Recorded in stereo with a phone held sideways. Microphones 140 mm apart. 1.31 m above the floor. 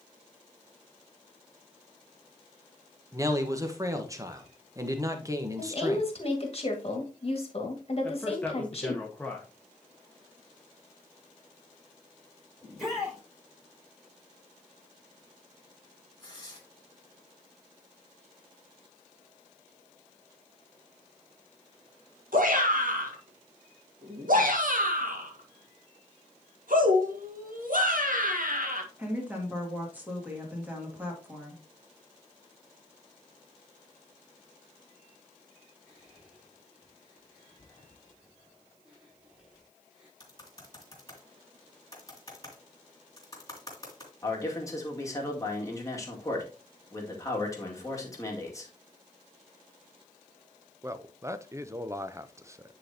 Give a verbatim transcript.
Nellie was a frail child and did not gain in strength. His aim was to make it cheerful, useful, and at, at the same time cheap. At first that was the general cry. Henry Dunbar walked slowly up and down the platform. Our differences will be settled by an international court, with the power to enforce its mandates. Well, that is all I have to say.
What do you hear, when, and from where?
3.1 s a man speaking: 25° right (ahead or behind), 1.1 m
5.6 s a woman speaking: 45° left (ahead or behind), 1.7 m
8.0 s a man speaking: 10° left (ahead or behind), 1.0 m
12.6 s a shout: centre (ahead or behind), 5 m
16.2 s tearing paper: 30° left (ahead or behind), 2.5 m
22.3 s a shout: 80° right, 1.7 m
29.0 s a woman speaking: 10° right (ahead or behind), 2 m
35.9 s whispering: 5° right (ahead or behind), 3.5 m
40.2 s typing on a keyboard: 25° left (ahead or behind), 3 m
44.2 s a man speaking: 20° left (ahead or behind), 2.0 m
50.8 s a man speaking: 20° right (ahead or behind), 0.5 m